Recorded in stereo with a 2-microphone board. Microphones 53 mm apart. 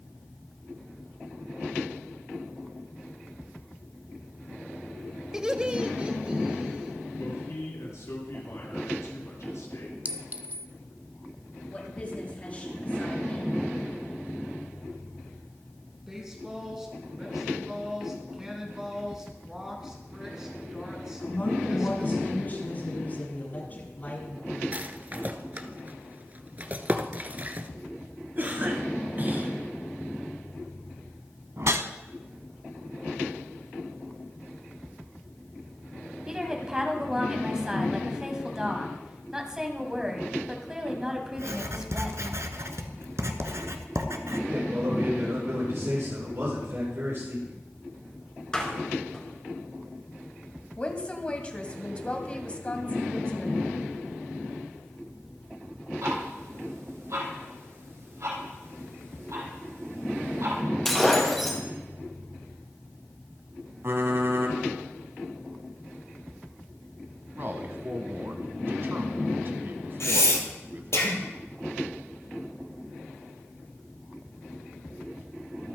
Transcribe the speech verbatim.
he and Sophie Viner too much at stake. What business has she beside me? Baseballs, medicine balls, cannonballs, rocks, bricks, darts. Among the more distinguished visitors of the electric light and heat. Peter had paddled along at my side like a faithful dog, not saying a word, but clearly not approving of this wet. Although he had been unwilling to say so, it was in fact very steep. Winsome waitress wins wealthy Wisconsin Pittsburgh. Raleigh forewarned, determined to be forward with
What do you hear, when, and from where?
5.3 s laughter: 15° right (ahead or behind), 0.9 m; by 6.9 s 20° right (ahead or behind), 1.7 m
7.2 s a man speaking: 75° left (ahead or behind), 5.5 m
10.1 s a clink: 35° right (ahead or behind), 0.6 m
11.7 s a woman speaking: 30° left (ahead or behind), 5.5 m
16.1 s a woman speaking: 10° right (ahead or behind), 3.5 m
21.2 s a woman speaking: 35° left (ahead or behind), 7.5 m
24.7 s a rattle: 35° right (ahead or behind), 0.9 m
28.4 s a cough: 40° right (ahead or behind), 2 m
31.6 s a whoosh: 70° right (ahead or behind), 0.8 m
36.3 s a woman speaking: 10° right (ahead or behind), 1.8 m
41.3 s writing: 70° right (ahead or behind), 1.2 m
44.5 s a man speaking: 60° right (ahead or behind), 8 m
48.5 s a door slam: 15° left (ahead or behind), 3 m
50.8 s a woman speaking: 25° left (ahead or behind), 1.5 m
56.0 s ticking: 75° right (ahead or behind), 3.5 m
60.9 s breaking glass: 5° left (ahead or behind), 2.5 m
63.8 s typing on a keyboard: 60° right (ahead or behind), 1.9 m
67.3 s a man speaking: 45° right (ahead or behind), 1.7 m
70.0 s breathing: 60° left (ahead or behind), 2 m